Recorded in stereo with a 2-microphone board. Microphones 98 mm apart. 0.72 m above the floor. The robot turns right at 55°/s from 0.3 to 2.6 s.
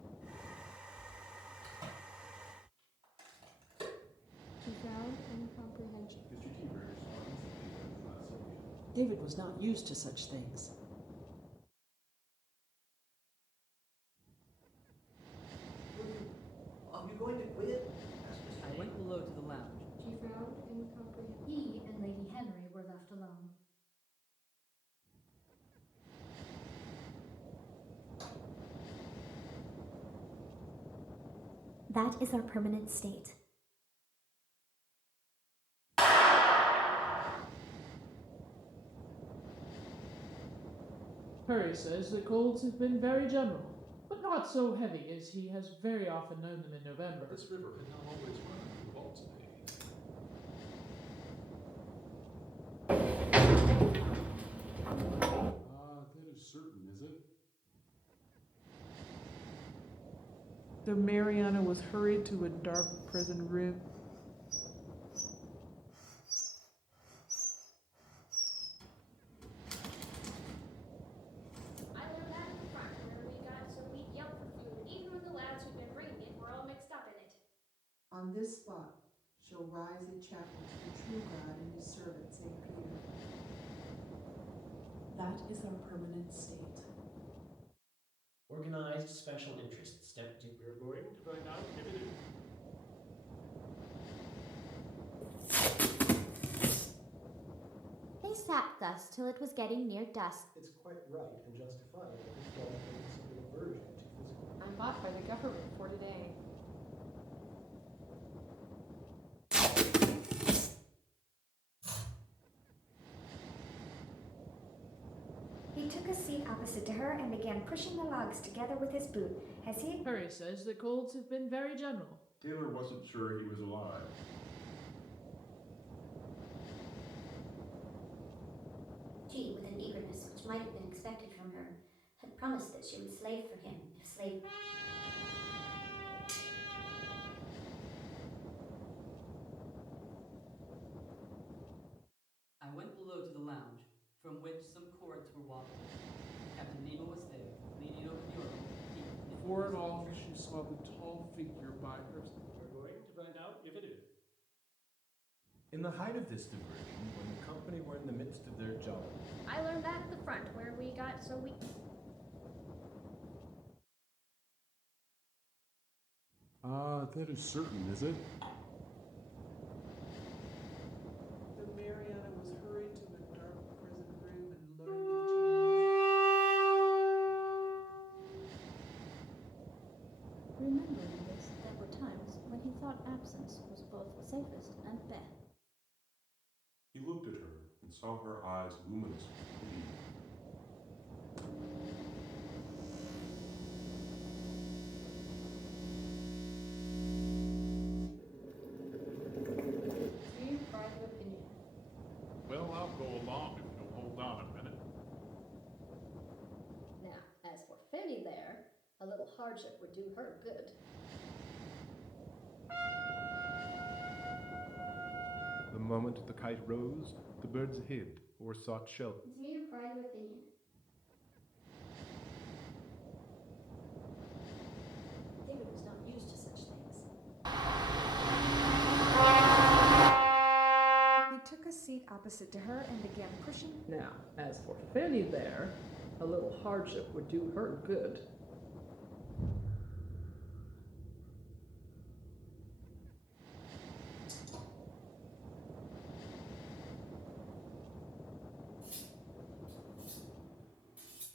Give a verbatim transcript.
Profound incomprehension. David was not used to such things. Are you going to quit? I went below to the lounge. She frowned incomprehension. He and Lady Henry were left alone. That is our permanent state. Hurry says the colds have been very general, but not so heavy as he has very often known them in November. This river had not always run through Baltimore. Ah, that is certain, is it? So Mariana was hurried to a dark prison room. On this spot shall rise a chapel to the true God and his servant Saint Peter. That is our permanent state. Organized special interests, Deputy. We're going to find out if it is. They sacked us till it was getting near dusk. It's quite right and justifiable if one has an aversion to physical. I'm bought by the government for today. He took a seat opposite to her and began pushing the logs together with his boot as he... Hurry says the colds have been very general. Taylor wasn't sure he was alive. She, with an eagerness which might have been expected from her, had promised that she would slave for him if slave... I went below to the lounge, from which some cords were wafted. Captain Nemo was there, leaning over the oar. Before it all, she saw the tall figure by her. We're going to find out if it is. In the height of this diversion, when the company were in the midst of their job. I learned that at the front, where we got so we... Ah, that is certain, is it? The Mariana was hurried to a dark prison room and learned the chains. Remembering this, there were times when he thought absence was both safest and best. He looked at her and saw her eyes luminous with pity. Well, I'll go along if you'll hold on a minute. Now, as for Fanny there, a little hardship would do her good. The moment the kite rose, the birds hid or sought shelter. Continue to pride within you. David was not used to such things. He took a seat opposite to her and began pushing. Now, as for Fanny there, a little hardship would do her good.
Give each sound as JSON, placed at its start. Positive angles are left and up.
{"t": 1.6, "sound": "a crack", "side_deg": -35, "distance_m": 4.5}
{"t": 4.6, "sound": "a woman speaking", "side_deg": 40, "distance_m": 0.7}
{"t": 6.3, "sound": "a man speaking", "side_deg": 20, "distance_m": 1.8}
{"t": 8.9, "sound": "a woman speaking", "side_deg": -40, "distance_m": 0.8}
{"t": 15.9, "sound": "a man speaking", "side_deg": -75, "distance_m": 4.0}
{"t": 18.6, "sound": "a man speaking", "side_deg": 10, "distance_m": 0.6}
{"t": 20.0, "sound": "a woman speaking", "side_deg": -25, "distance_m": 3.0}
{"t": 21.5, "sound": "a woman speaking", "side_deg": 10, "distance_m": 1.3}
{"t": 28.2, "sound": "tapping", "side_deg": -80, "distance_m": 4.5}
{"t": 31.9, "sound": "a woman speaking", "side_deg": -20, "distance_m": 0.7}
{"t": 36.0, "sound": "a clap", "side_deg": 5, "distance_m": 4.0}
{"t": 41.5, "sound": "a woman speaking", "side_deg": -40, "distance_m": 0.6}
{"t": 47.3, "sound": "a man speaking", "side_deg": -70, "distance_m": 2.0}
{"t": 49.7, "sound": "a finger snap", "side_deg": 15, "distance_m": 1.9}
{"t": 52.9, "sound": "a sliding door", "side_deg": -15, "distance_m": 0.5}
{"t": 55.6, "sound": "a man speaking", "side_deg": 40, "distance_m": 1.5}
{"t": 60.9, "sound": "a woman speaking", "side_deg": 15, "distance_m": 0.6}
{"t": 62.7, "sound": "dishes clattering", "side_deg": -5, "distance_m": 4.0}
{"t": 68.8, "sound": "a cupboard door", "side_deg": 5, "distance_m": 1.6}
{"t": 71.9, "sound": "a woman speaking", "side_deg": -65, "distance_m": 3.0}
{"t": 78.1, "sound": "a woman speaking", "side_deg": -50, "distance_m": 3.5}
{"t": 85.1, "sound": "a woman speaking", "side_deg": -55, "distance_m": 1.9}
{"t": 88.5, "sound": "a man speaking", "side_deg": -80, "distance_m": 3.0}
{"t": 90.6, "sound": "a man speaking", "side_deg": 10, "distance_m": 1.3}
{"t": 95.2, "sound": "tape being pulled", "side_deg": 15, "distance_m": 0.7}
{"t": 98.2, "sound": "a woman speaking", "side_deg": -35, "distance_m": 0.6}
{"t": 100.5, "sound": "a man speaking", "side_deg": -30, "distance_m": 2.5}
{"t": 104.6, "sound": "a woman speaking", "side_deg": -50, "distance_m": 0.9}
{"t": 109.5, "sound": "tape being pulled", "side_deg": -10, "distance_m": 0.7}
{"t": 111.8, "sound": "chopping", "side_deg": -75, "distance_m": 2.5}
{"t": 115.8, "sound": "a woman speaking", "side_deg": -15, "distance_m": 1.6}
{"t": 120.0, "sound": "a woman speaking", "side_deg": 5, "distance_m": 0.5}
{"t": 122.4, "sound": "a man speaking", "side_deg": 50, "distance_m": 1.7}
{"t": 129.3, "sound": "a woman speaking", "side_deg": -55, "distance_m": 3.5}
{"t": 134.4, "sound": "a trumpet", "side_deg": 80, "distance_m": 1.2}
{"t": 136.3, "sound": "cutlery clinking", "side_deg": -5, "distance_m": 4.5}
{"t": 142.6, "sound": "a man speaking", "side_deg": -5, "distance_m": 4.0}
{"t": 149.3, "sound": "a woman speaking", "side_deg": 20, "distance_m": 1.2}
{"t": 152.5, "sound": "a man speaking", "side_deg": -65, "distance_m": 1.7}
{"t": 155.7, "sound": "a man speaking", "side_deg": -25, "distance_m": 1.1}
{"t": 159.5, "sound": "a woman speaking", "side_deg": -10, "distance_m": 1.0}
{"t": 161.6, "sound": "a snare drum", "side_deg": -45, "distance_m": 3.0}
{"t": 166.6, "sound": "a man speaking", "side_deg": -30, "distance_m": 0.6}
{"t": 168.4, "sound": "dishes clattering", "side_deg": 65, "distance_m": 1.4}
{"t": 171.6, "sound": "a woman speaking", "side_deg": 5, "distance_m": 2.5}
{"t": 174.9, "sound": "a flute", "side_deg": 10, "distance_m": 2.5}
{"t": 180.6, "sound": "a woman speaking", "side_deg": -40, "distance_m": 0.9}
{"t": 186.9, "sound": "a man speaking", "side_deg": -55, "distance_m": 1.6}
{"t": 191.4, "sound": "a microwave", "side_deg": -35, "distance_m": 1.8}
{"t": 198.2, "sound": "boiling", "side_deg": 15, "distance_m": 1.0}
{"t": 200.2, "sound": "a woman speaking", "side_deg": -30, "distance_m": 2.5}
{"t": 202.5, "sound": "a man speaking", "side_deg": -15, "distance_m": 0.9}
{"t": 207.0, "sound": "a woman speaking", "side_deg": 50, "distance_m": 1.2}
{"t": 212.7, "sound": "a trumpet", "side_deg": -20, "distance_m": 1.2}
{"t": 215.7, "sound": "a man speaking", "side_deg": 15, "distance_m": 0.5}
{"t": 219.2, "sound": "a woman speaking", "side_deg": -65, "distance_m": 2.0}
{"t": 225.4, "sound": "a woman speaking", "side_deg": -40, "distance_m": 4.5}
{"t": 227.4, "sound": "a bird", "side_deg": -45, "distance_m": 0.7}
{"t": 229.1, "sound": "a trumpet", "side_deg": -55, "distance_m": 2.0}
{"t": 231.3, "sound": "a woman speaking", "side_deg": -30, "distance_m": 0.7}
{"t": 233.9, "sound": "a woman speaking", "side_deg": -20, "distance_m": 0.5}
{"t": 239.2, "sound": "an explosion", "side_deg": 45, "distance_m": 1.3}
{"t": 244.3, "sound": "a gunshot", "side_deg": -65, "distance_m": 2.0}
{"t": 248.8, "sound": "cutlery clinking", "side_deg": -15, "distance_m": 3.5}